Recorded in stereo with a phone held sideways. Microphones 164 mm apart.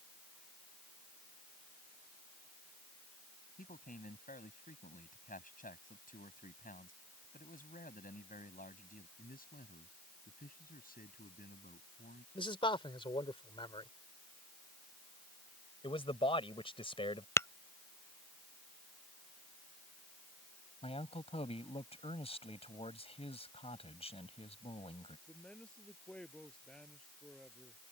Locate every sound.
3.6 s a man speaking: 55° left (ahead or behind)
9.2 s a man speaking: 55° left (ahead or behind)
12.3 s a man speaking: 30° left (ahead or behind)
15.8 s a man speaking: 30° left (ahead or behind)
17.4 s tapping: 15° left (ahead or behind)
20.8 s a man speaking: 35° left (ahead or behind)
25.3 s a man speaking: 5° left (ahead or behind)